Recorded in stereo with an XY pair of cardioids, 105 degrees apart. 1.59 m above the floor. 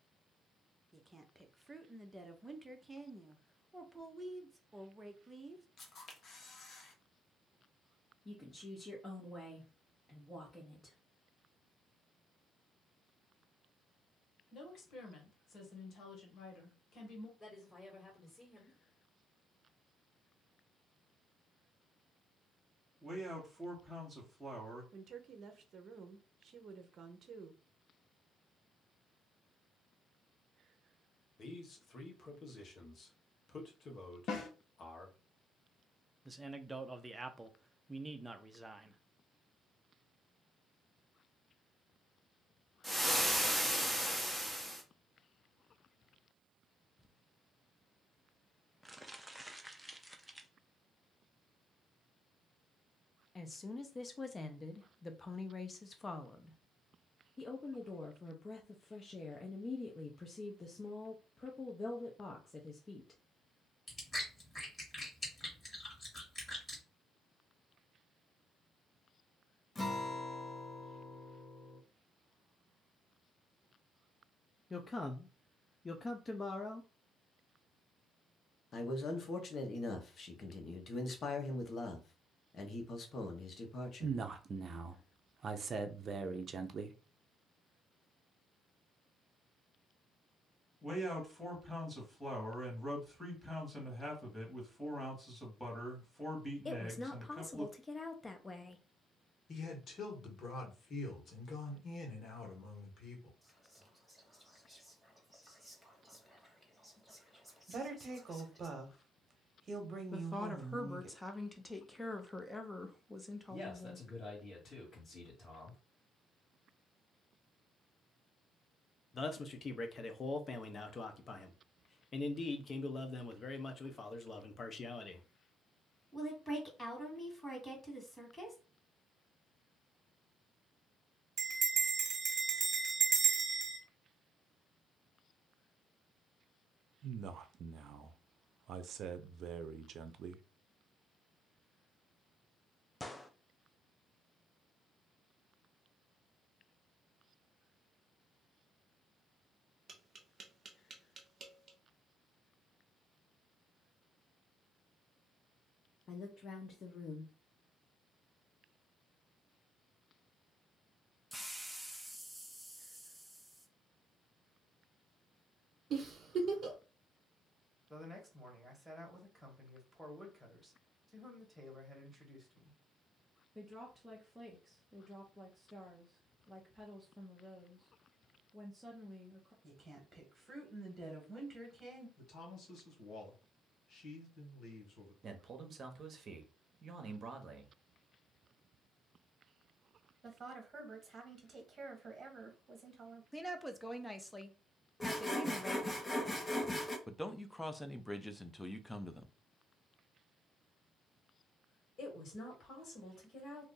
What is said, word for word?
You can't pick fruit in the dead of winter, can you? Or pull weeds, or rake leaves. You can choose your own way and walk in it. No experiment, says an intelligent writer, can be more... That is, if I ever happen to see him. Weigh out four pounds of flour. When Turkey left the room, she would have gone too. These three propositions, put to vote, are... This anecdote of the apple, we need not resign. As soon as this was ended, the pony races followed. He opened the door for a breath of fresh air and immediately perceived the small, purple velvet box at his feet. You'll come? You'll come tomorrow? I was unfortunate enough, she continued, to inspire him with love, and he postponed his departure. Not now, I said very gently. Weigh out four pounds of flour and rub three pounds and a half of it with four ounces of butter, four beaten eggs, and a couple of... It was not possible to get out that way. He had tilled the broad fields and gone in and out among the people. Better take old Buff. He'll bring you home. The thought of Herbert's having to take care of her ever was intolerable. Yes, that's a good idea too, conceded Tom. Thus, Mister Tebrick had a whole family now to occupy him, and indeed came to love them with very much of a father's love and partiality. Will it break out on me before I get to the circus? Not now, I said very gently. I looked round the room. So the next morning I set out with a company of poor woodcutters, to whom the tailor had introduced me. They dropped like flakes, they dropped like stars, like petals from a rose. When suddenly... You can't pick fruit in the dead of winter, can you? The Thomas's wallet, sheathed in leaves over... Ned pulled himself to his feet, yawning broadly. The thought of Herbert's having to take care of her ever was intolerable. Cleanup was going nicely. But don't you cross any bridges until you come to them. It was not possible to get out.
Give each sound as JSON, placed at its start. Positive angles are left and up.
{"t": 0.9, "sound": "a woman speaking", "azimuth_deg": -15, "distance_m": 0.8}
{"t": 5.8, "sound": "a camera shutter", "azimuth_deg": 50, "distance_m": 1.2}
{"t": 8.2, "sound": "a woman speaking", "azimuth_deg": 20, "distance_m": 1.3}
{"t": 14.5, "sound": "a woman speaking", "azimuth_deg": 55, "distance_m": 1.6}
{"t": 17.4, "sound": "a woman speaking", "azimuth_deg": 20, "distance_m": 1.8}
{"t": 23.0, "sound": "a man speaking", "azimuth_deg": -5, "distance_m": 1.2}
{"t": 24.9, "sound": "a woman speaking", "azimuth_deg": -55, "distance_m": 0.7}
{"t": 31.4, "sound": "a man speaking", "azimuth_deg": 50, "distance_m": 1.1}
{"t": 34.3, "sound": "a snare drum", "azimuth_deg": 70, "distance_m": 0.8}
{"t": 36.2, "sound": "a man speaking", "azimuth_deg": -15, "distance_m": 0.6}
{"t": 42.8, "sound": "frying", "azimuth_deg": 5, "distance_m": 1.1}
{"t": 47.0, "sound": "crumpling", "azimuth_deg": -5, "distance_m": 0.6}
{"t": 53.4, "sound": "a woman speaking", "azimuth_deg": 25, "distance_m": 0.8}
{"t": 57.4, "sound": "a woman speaking", "azimuth_deg": 25, "distance_m": 0.7}
{"t": 63.9, "sound": "chewing", "azimuth_deg": 15, "distance_m": 1.8}
{"t": 69.8, "sound": "a guitar", "azimuth_deg": 15, "distance_m": 1.0}
{"t": 74.7, "sound": "a man speaking", "azimuth_deg": 25, "distance_m": 0.5}
{"t": 78.7, "sound": "a man speaking", "azimuth_deg": 45, "distance_m": 1.0}
{"t": 84.0, "sound": "a man speaking", "azimuth_deg": -40, "distance_m": 0.6}
{"t": 90.8, "sound": "a man speaking", "azimuth_deg": 5, "distance_m": 1.7}
{"t": 96.7, "sound": "a woman speaking", "azimuth_deg": 25, "distance_m": 0.8}
{"t": 99.5, "sound": "a man speaking", "azimuth_deg": 55, "distance_m": 1.5}
{"t": 103.4, "sound": "whispering", "azimuth_deg": 0, "distance_m": 1.6}
{"t": 107.7, "sound": "a woman speaking", "azimuth_deg": -40, "distance_m": 1.3}
{"t": 110.1, "sound": "a woman speaking", "azimuth_deg": 10, "distance_m": 0.8}
{"t": 113.5, "sound": "a man speaking", "azimuth_deg": 30, "distance_m": 1.9}
{"t": 119.1, "sound": "a man speaking", "azimuth_deg": 40, "distance_m": 0.8}
{"t": 126.1, "sound": "a woman speaking", "azimuth_deg": 10, "distance_m": 1.9}
{"t": 131.4, "sound": "a bell", "azimuth_deg": -45, "distance_m": 1.4}
{"t": 137.0, "sound": "a man speaking", "azimuth_deg": -65, "distance_m": 0.6}
{"t": 143.0, "sound": "a gunshot", "azimuth_deg": 15, "distance_m": 0.6}
{"t": 149.9, "sound": "tapping", "azimuth_deg": -40, "distance_m": 1.0}
{"t": 156.1, "sound": "a woman speaking", "azimuth_deg": 55, "distance_m": 0.8}
{"t": 161.3, "sound": "a hiss", "azimuth_deg": 0, "distance_m": 0.6}
{"t": 165.9, "sound": "a giggle", "azimuth_deg": -55, "distance_m": 1.4}
{"t": 167.9, "sound": "a man speaking", "azimuth_deg": -10, "distance_m": 1.5}
{"t": 173.6, "sound": "a woman speaking", "azimuth_deg": 0, "distance_m": 0.8}
{"t": 179.6, "sound": "a woman speaking", "azimuth_deg": -30, "distance_m": 1.5}
{"t": 182.2, "sound": "a man speaking", "azimuth_deg": 60, "distance_m": 1.7}
{"t": 185.2, "sound": "a man speaking", "azimuth_deg": -45, "distance_m": 1.0}
{"t": 190.2, "sound": "a woman speaking", "azimuth_deg": -40, "distance_m": 1.5}
{"t": 193.3, "sound": "a woman speaking", "azimuth_deg": 5, "distance_m": 0.6}
{"t": 195.0, "sound": "sawing", "azimuth_deg": 20, "distance_m": 1.1}
{"t": 197.1, "sound": "a man speaking", "azimuth_deg": 5, "distance_m": 0.6}
{"t": 202.0, "sound": "a woman speaking", "azimuth_deg": 50, "distance_m": 1.6}